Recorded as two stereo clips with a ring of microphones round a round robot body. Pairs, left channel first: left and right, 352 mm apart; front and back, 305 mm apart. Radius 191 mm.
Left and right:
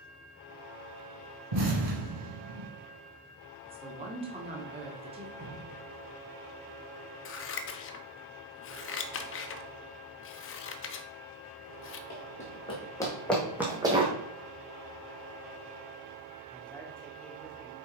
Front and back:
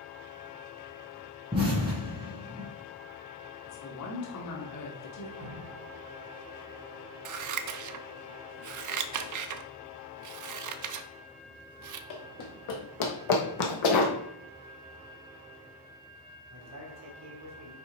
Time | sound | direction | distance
1.5 | an explosion | 100° right | 2.5 m
3.6 | a woman speaking | 20° right | 1.4 m
5.4 | dripping | 140° right | 1.7 m
7.2 | scissors | 145° left | 0.6 m
12.1 | running footsteps | 20° left | 1.8 m
16.5 | a man speaking | 175° left | 1.7 m